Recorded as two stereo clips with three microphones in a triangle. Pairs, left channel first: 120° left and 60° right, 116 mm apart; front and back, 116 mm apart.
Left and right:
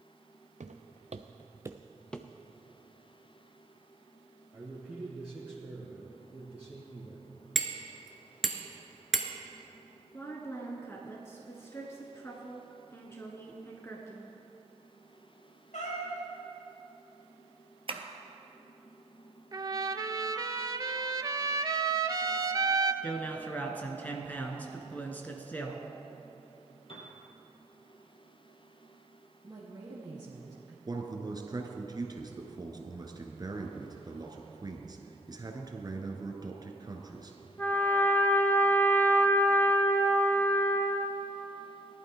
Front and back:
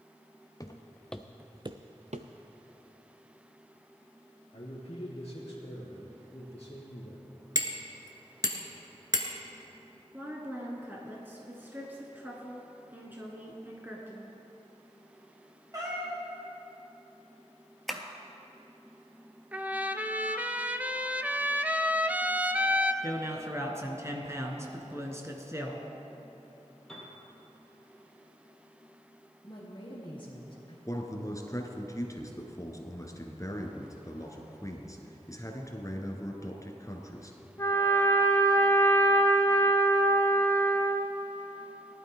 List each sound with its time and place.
0.6 s footsteps: 60° right, 1.1 m; by 2.3 s 165° right, 0.9 m
4.5 s a man speaking: 10° left, 2.5 m
7.5 s hammering: 145° right, 1.2 m
10.1 s a woman speaking: 140° left, 1.5 m
15.7 s a cat meowing: 120° left, 3.5 m
17.9 s tapping: 90° right, 0.9 m
19.5 s a trumpet: 105° right, 0.5 m
23.0 s a man speaking: 175° left, 1.3 m
26.9 s a piano: 85° left, 2.5 m
29.4 s a woman speaking: 25° right, 2 m
30.9 s a man speaking: 40° right, 1.3 m
37.6 s a trumpet: 50° left, 1.6 m